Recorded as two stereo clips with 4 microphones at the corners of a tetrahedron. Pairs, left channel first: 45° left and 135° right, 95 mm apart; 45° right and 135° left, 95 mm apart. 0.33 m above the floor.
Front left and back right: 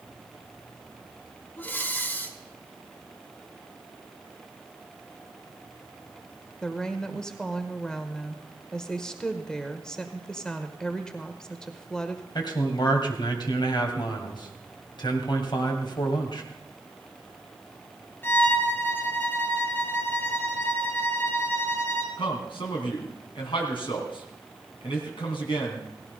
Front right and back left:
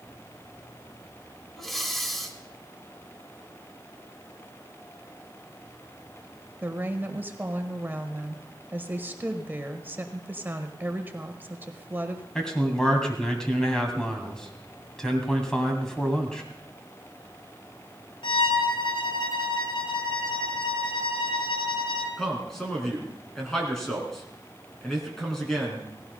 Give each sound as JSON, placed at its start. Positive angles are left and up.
{"t": 1.6, "sound": "breathing", "azimuth_deg": 40, "distance_m": 1.2}
{"t": 6.6, "sound": "a woman speaking", "azimuth_deg": 115, "distance_m": 1.3}
{"t": 12.3, "sound": "a man speaking", "azimuth_deg": 35, "distance_m": 2.5}
{"t": 18.2, "sound": "a violin", "azimuth_deg": -20, "distance_m": 1.8}
{"t": 22.2, "sound": "a man speaking", "azimuth_deg": 40, "distance_m": 3.0}